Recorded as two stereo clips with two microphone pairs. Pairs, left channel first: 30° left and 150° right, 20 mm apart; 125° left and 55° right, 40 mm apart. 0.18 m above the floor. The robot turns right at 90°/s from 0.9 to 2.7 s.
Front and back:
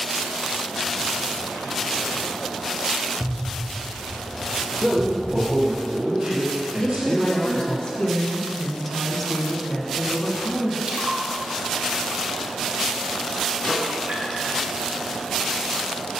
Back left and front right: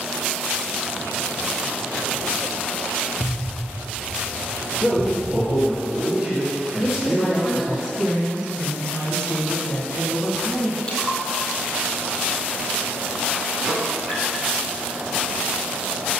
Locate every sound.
3.2 s an explosion: 160° left, 1.1 m
4.8 s a man speaking: 140° right, 3 m
6.8 s a woman speaking: 35° left, 2.5 m
8.6 s a woman speaking: 90° left, 1.3 m
10.9 s a splash: 165° right, 1.6 m
13.6 s a microwave: 25° left, 3 m